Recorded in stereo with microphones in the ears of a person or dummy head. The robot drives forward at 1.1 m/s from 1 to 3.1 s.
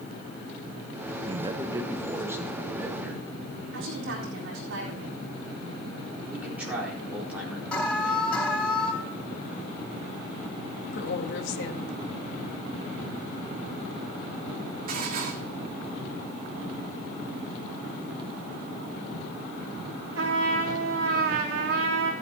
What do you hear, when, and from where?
1.3 s a man speaking: 30° right (ahead or behind), 0.6 m; by 3.3 s 5° right (ahead or behind), 2.5 m
3.7 s a woman speaking: 75° right (ahead or behind), 4 m
6.3 s a man speaking: 5° right (ahead or behind), 4.5 m
7.7 s an alarm: 5° left (ahead or behind), 3.5 m
10.9 s a woman speaking: 70° left (ahead or behind), 1.8 m
14.9 s dishes clattering: 50° right (ahead or behind), 1.9 m
20.1 s a trumpet: 80° right, 3.5 m